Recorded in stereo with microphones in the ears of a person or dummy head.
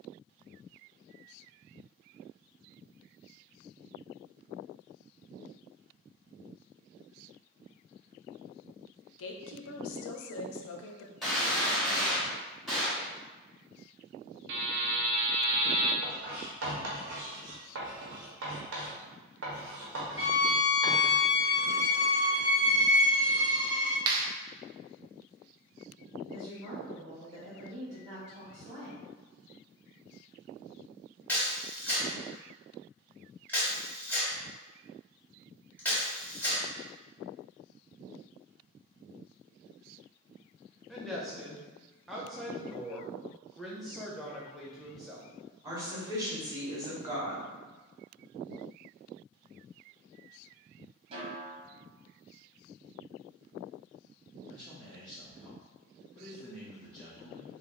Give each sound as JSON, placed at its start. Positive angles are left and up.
{"t": 9.2, "sound": "a woman speaking", "side_deg": 80, "distance_m": 0.6}
{"t": 11.2, "sound": "a gunshot", "side_deg": 0, "distance_m": 1.4}
{"t": 14.5, "sound": "a buzzer", "side_deg": -70, "distance_m": 0.7}
{"t": 16.0, "sound": "writing", "side_deg": -75, "distance_m": 1.1}
{"t": 20.2, "sound": "a violin", "side_deg": 35, "distance_m": 0.6}
{"t": 24.1, "sound": "a clap", "side_deg": -25, "distance_m": 0.5}
{"t": 26.3, "sound": "a woman speaking", "side_deg": -25, "distance_m": 1.3}
{"t": 31.3, "sound": "a camera shutter", "side_deg": 10, "distance_m": 1.6}
{"t": 40.9, "sound": "a woman speaking", "side_deg": 5, "distance_m": 0.7}
{"t": 45.6, "sound": "a woman speaking", "side_deg": -15, "distance_m": 1.1}
{"t": 51.1, "sound": "a snare drum", "side_deg": -35, "distance_m": 1.0}
{"t": 54.5, "sound": "a man speaking", "side_deg": 5, "distance_m": 1.0}